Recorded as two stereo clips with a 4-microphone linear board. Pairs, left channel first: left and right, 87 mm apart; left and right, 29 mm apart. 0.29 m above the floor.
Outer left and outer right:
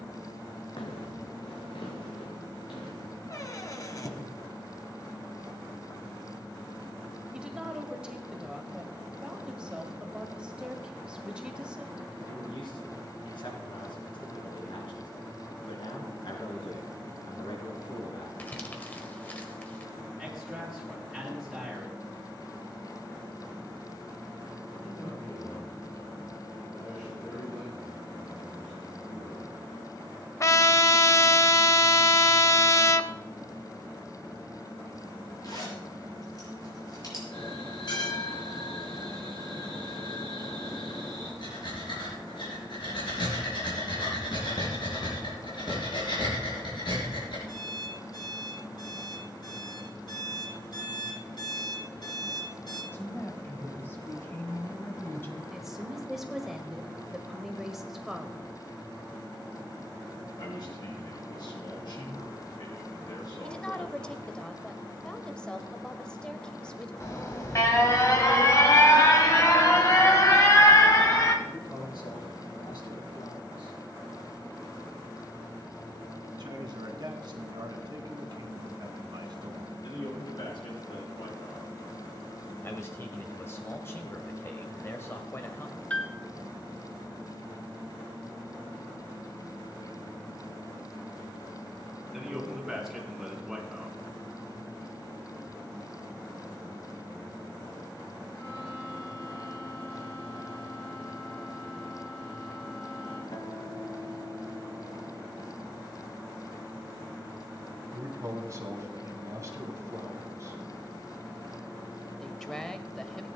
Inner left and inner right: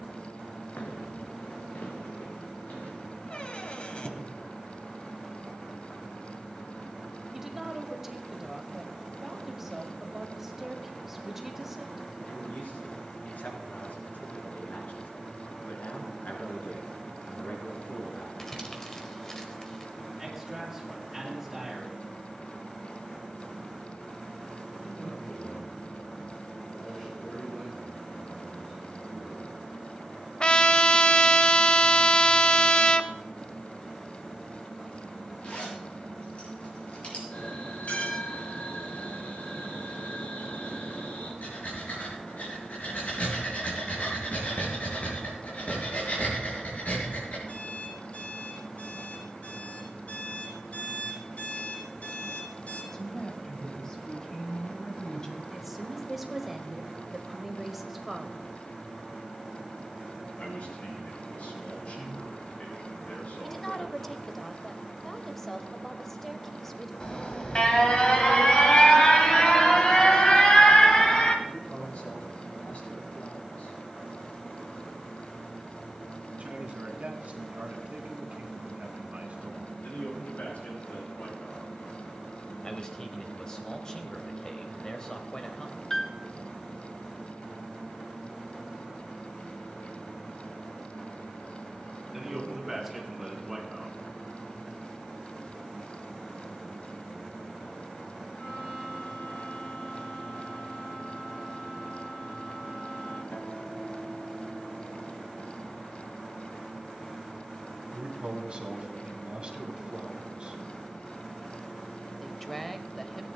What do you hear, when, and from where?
0.8 s footsteps: 80° left, 1.4 m
3.3 s a squeak: 45° left (ahead or behind), 1.1 m
7.3 s a woman speaking: 10° right (ahead or behind), 1.5 m
12.2 s a man speaking: 70° left (ahead or behind), 3.5 m
18.4 s crumpling: 20° left (ahead or behind), 1.4 m
20.2 s a man speaking: 5° right (ahead or behind), 5.5 m
24.8 s a man speaking: 10° left (ahead or behind), 7.5 m
30.4 s a trumpet: 35° left (ahead or behind), 0.5 m
35.4 s a zipper: 50° left (ahead or behind), 5 m
37.3 s a bell: 60° left (ahead or behind), 3.5 m
41.4 s breathing: 75° left (ahead or behind), 5 m
47.5 s an alarm clock: 60° left (ahead or behind), 7.5 m
52.9 s a woman speaking: 25° left (ahead or behind), 2 m
55.5 s a woman speaking: 5° right (ahead or behind), 1.4 m
60.4 s a man speaking: 60° left (ahead or behind), 4 m
63.4 s a woman speaking: 10° left (ahead or behind), 0.9 m
67.0 s an alarm: 35° left (ahead or behind), 1.7 m
71.5 s a man speaking: 60° left (ahead or behind), 4.5 m
76.4 s a man speaking: 55° right (ahead or behind), 2.5 m
79.8 s a man speaking: 70° left (ahead or behind), 4.5 m
82.6 s a man speaking: 30° left (ahead or behind), 1.0 m
85.9 s a piano: 15° left (ahead or behind), 1.0 m
92.1 s a man speaking: 5° right (ahead or behind), 3.5 m
98.4 s a violin: 70° left (ahead or behind), 5 m
103.3 s a guitar: 50° left (ahead or behind), 2 m
107.9 s a man speaking: 40° right (ahead or behind), 2 m
112.2 s a woman speaking: 5° left (ahead or behind), 0.9 m